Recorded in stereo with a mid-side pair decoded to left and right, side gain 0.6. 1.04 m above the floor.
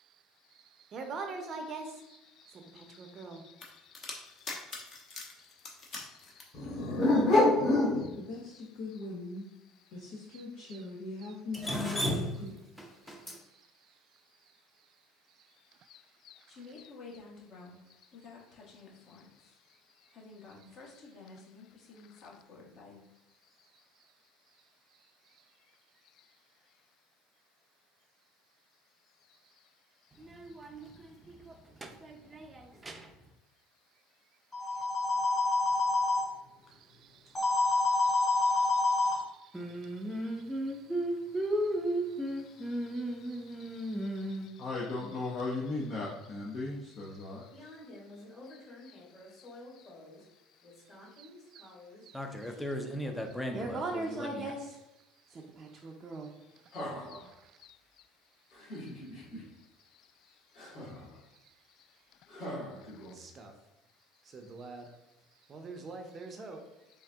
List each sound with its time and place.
0.9 s a woman speaking: 45° right, 0.7 m
3.6 s a crack: 35° left, 1.0 m
6.5 s a dog barking: 50° left, 1.8 m
8.2 s a woman speaking: 70° left, 0.8 m
11.5 s dripping: straight ahead, 0.6 m
16.5 s a woman speaking: 50° left, 1.3 m
30.1 s a child speaking: 25° right, 0.6 m
34.5 s a phone ringing: 20° left, 1.6 m
39.5 s singing: 10° right, 0.6 m
44.6 s a man speaking: 45° left, 0.8 m
47.5 s a woman speaking: 35° left, 1.8 m
52.1 s a man speaking: 5° left, 0.5 m
53.5 s a woman speaking: 40° right, 0.6 m
56.7 s laughter: 55° left, 1.9 m
63.1 s a man speaking: 40° right, 0.6 m